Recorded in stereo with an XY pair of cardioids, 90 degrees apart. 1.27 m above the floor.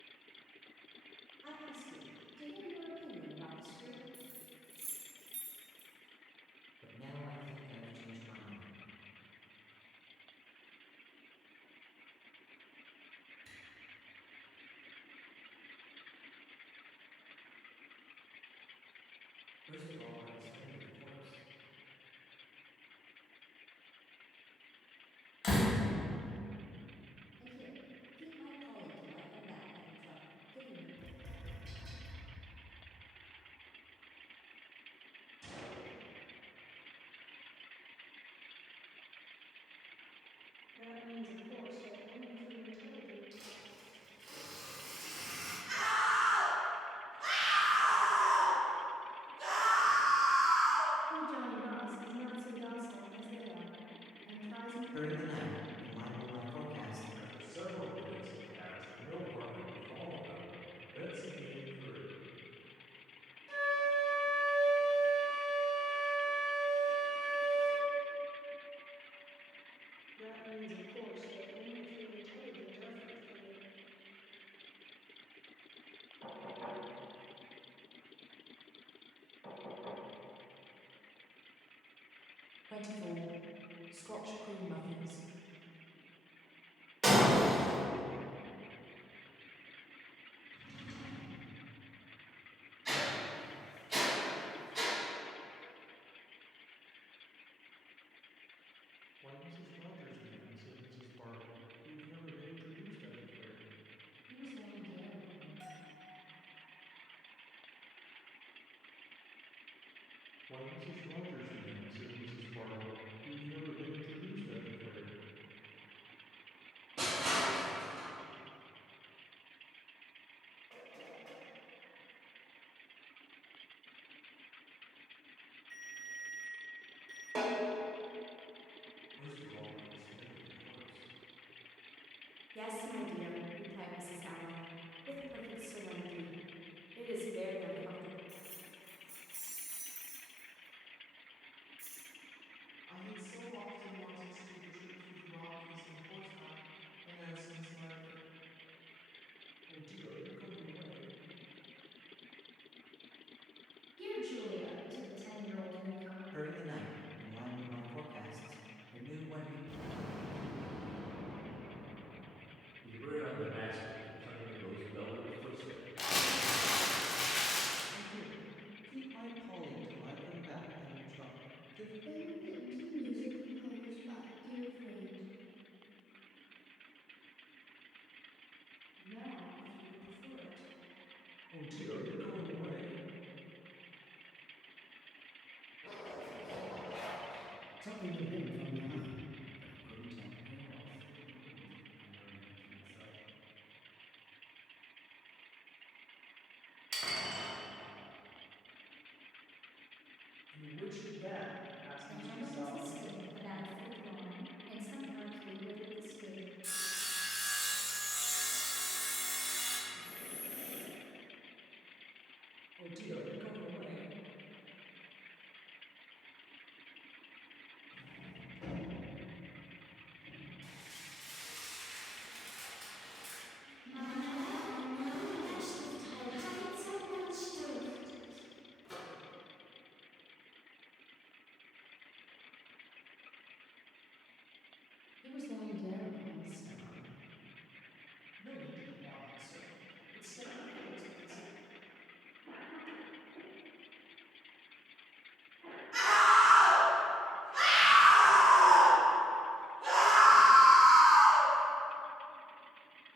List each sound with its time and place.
1.4 s a woman speaking: 20° right, 0.8 m
4.1 s keys jangling: 60° right, 0.7 m
6.8 s a man speaking: 10° left, 0.6 m
13.4 s a camera shutter: 40° right, 1.5 m
19.7 s a man speaking: 60° right, 1.0 m
25.4 s a door slam: 65° left, 1.0 m
27.4 s a woman speaking: straight ahead, 0.6 m
31.0 s tapping: 35° right, 0.6 m
35.4 s a gunshot: 40° right, 1.6 m
40.8 s a woman speaking: 35° right, 1.1 m
43.3 s tearing paper: 65° right, 0.9 m
45.7 s a scream: 65° right, 1.2 m
51.1 s a woman speaking: 55° right, 0.7 m
54.9 s a man speaking: 65° left, 0.8 m
57.1 s a man speaking: 40° right, 0.9 m
63.5 s a flute: 15° right, 1.0 m
70.2 s a woman speaking: 15° left, 0.6 m
76.2 s knocking: 65° right, 1.3 m
82.7 s a woman speaking: 10° right, 0.7 m
87.0 s breaking glass: 35° right, 1.0 m
90.5 s a drawer: 25° right, 1.2 m
92.8 s a whoosh: 25° right, 1.1 m
99.2 s a man speaking: straight ahead, 0.7 m
104.3 s a woman speaking: 35° right, 1.3 m
105.6 s a bell: 50° right, 1.2 m
110.5 s a man speaking: 10° left, 0.5 m
117.0 s crushing: 70° right, 0.9 m
120.7 s knocking: 40° right, 1.5 m
125.7 s a ringtone: 40° right, 1.4 m
127.3 s a snare drum: 55° right, 1.3 m
129.2 s a man speaking: 45° right, 1.4 m
132.6 s a woman speaking: 40° right, 0.7 m
138.3 s keys jangling: 45° right, 0.7 m
142.9 s a woman speaking: 50° left, 0.6 m
149.7 s a man speaking: straight ahead, 0.8 m
154.0 s a woman speaking: 55° right, 1.4 m
156.3 s a man speaking: 20° right, 1.0 m
159.7 s an explosion: 40° right, 1.5 m
162.8 s a man speaking: 50° right, 0.5 m
166.0 s crumpling: 40° left, 0.6 m
167.9 s a woman speaking: 25° right, 0.7 m
172.1 s a woman speaking: 65° right, 1.0 m
179.0 s a woman speaking: 35° right, 1.5 m
181.5 s a man speaking: 40° right, 1.4 m
185.8 s a zipper: 50° left, 0.7 m
187.8 s a man speaking: 15° right, 1.0 m
190.4 s a man speaking: 50° right, 1.5 m
196.9 s dishes clattering: 60° right, 0.6 m
200.5 s a woman speaking: 45° right, 1.5 m
202.1 s a woman speaking: 40° right, 0.7 m
206.6 s sawing: 10° right, 0.6 m
209.9 s breathing: 55° left, 0.7 m
212.8 s a man speaking: 65° right, 0.6 m
217.9 s a sliding door: 65° left, 0.7 m
220.6 s dishes clattering: 40° right, 1.4 m
223.7 s a cupboard door: 65° right, 1.2 m
228.8 s a microwave: 20° left, 0.6 m
235.2 s a woman speaking: 45° left, 0.7 m
238.4 s a man speaking: 30° right, 1.1 m
240.4 s a cough: 45° right, 0.8 m
245.9 s a scream: 50° right, 1.2 m